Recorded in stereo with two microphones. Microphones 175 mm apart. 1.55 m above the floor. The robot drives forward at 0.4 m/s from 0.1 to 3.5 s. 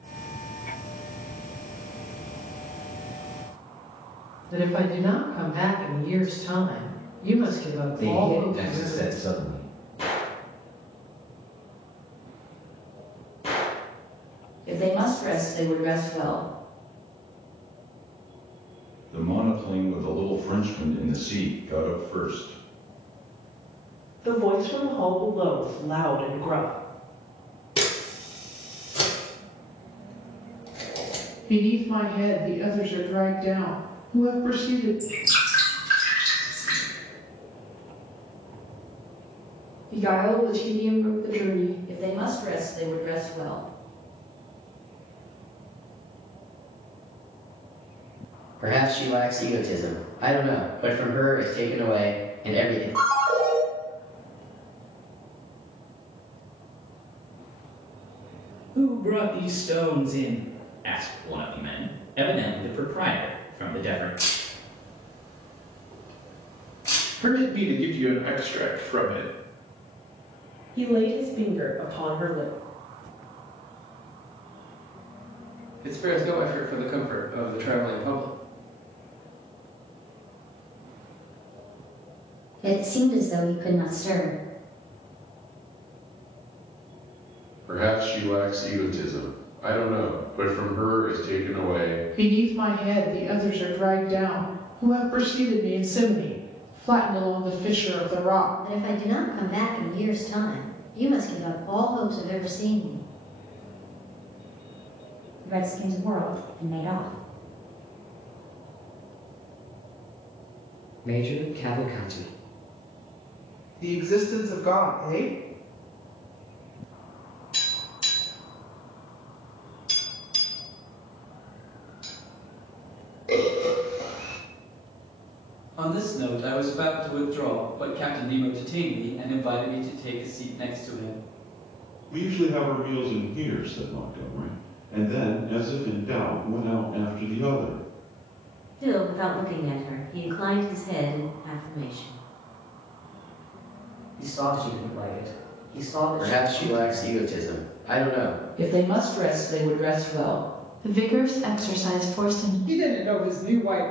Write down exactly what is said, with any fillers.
But if I do not come back in a year's time, you must give up all hope. They hit, Nexus said suddenly. If they must rest, they would rest well. The monoplane with the little Frenchman in the seat got up first. The voice from the hall below was loud and gruff. Beneath my head, the others are dragged down, who have preceded me. Beguile the tedium of the journey. If they must rest, they would rest well. Perhaps she lacks egotism. I don't know, but from her it's taken away, and everything. Who brought these stones in? Asked one of the men, evidently the proprietor, from the deference. Permit me to give you an extract from it. He laid his finger upon her lip. It spares no effort for the comfort of the traveling public. It seemed as though he could not stir. Perhaps she lacks egotism. I don't know, but from her is taken away. Beneath my head, the others are dragged down, who have preceded me in simony, flattened along the fissure of the rock. But if I do not come back in a year's time, you must give up all hopes of ever seeing me. The Redskins whirled and made off. Major Cavalcanti. The existence of God, eh? On this note, I was about to withdraw, but Captain Nemo detained me and invited me to take a seat next to him. We usually have our meals in here, said Montgomery, and then, as if in doubt, went out after the other. Still, without looking at her, he inclined his head in affirmation. He saw she didn't like it. He saw that perhaps she, she lacks egotism. I don't know. If they must rest, they would rest well. The vigorous exercise forced him. He didn't know his new wife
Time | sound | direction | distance
4.5 | a woman speaking | 20° right (ahead or behind) | 0.9 m
8.0 | a man speaking | 15° left (ahead or behind) | 1.3 m
10.0 | a gunshot | 35° left (ahead or behind) | 0.8 m
14.7 | a woman speaking | 45° left (ahead or behind) | 1.3 m
19.1 | a man speaking | 50° right (ahead or behind) | 1.2 m
24.2 | a woman speaking | 35° left (ahead or behind) | 1.3 m
27.8 | a camera shutter | 35° left (ahead or behind) | 0.5 m
31.5 | a woman speaking | 40° left (ahead or behind) | 1.8 m
35.0 | dripping | 45° left (ahead or behind) | 1.6 m
39.9 | a woman speaking | 45° left (ahead or behind) | 1.2 m
41.9 | a woman speaking | 5° right (ahead or behind) | 0.9 m
48.6 | a man speaking | 35° right (ahead or behind) | 1.0 m
53.0 | a ringtone | 5° right (ahead or behind) | 1.6 m
58.8 | a man speaking | 60° right (ahead or behind) | 1.0 m
64.2 | a camera shutter | 15° left (ahead or behind) | 1.0 m
67.2 | a man speaking | 35° right (ahead or behind) | 0.8 m
70.8 | a woman speaking | 20° right (ahead or behind) | 1.7 m
75.8 | a man speaking | 65° right (ahead or behind) | 0.8 m
82.6 | a woman speaking | 5° right (ahead or behind) | 1.7 m
87.7 | a man speaking | 15° right (ahead or behind) | 1.1 m
92.2 | a woman speaking | 10° right (ahead or behind) | 1.1 m
98.6 | a woman speaking | 45° left (ahead or behind) | 0.8 m
105.5 | a woman speaking | 30° right (ahead or behind) | 0.6 m
111.0 | a man speaking | 70° left (ahead or behind) | 0.8 m
113.8 | a woman speaking | 65° left (ahead or behind) | 0.9 m
117.5 | tapping | 30° left (ahead or behind) | 0.8 m
123.3 | a bird | 75° left (ahead or behind) | 0.8 m
125.8 | a man speaking | 25° left (ahead or behind) | 1.3 m
132.1 | a man speaking | 15° right (ahead or behind) | 1.7 m
138.8 | a woman speaking | 25° left (ahead or behind) | 0.9 m
144.2 | a man speaking | 20° right (ahead or behind) | 1.5 m
146.2 | a man speaking | 30° left (ahead or behind) | 0.8 m
148.6 | a woman speaking | 30° right (ahead or behind) | 0.6 m
150.8 | a woman speaking | 5° right (ahead or behind) | 0.7 m
152.7 | a woman speaking | 50° right (ahead or behind) | 0.7 m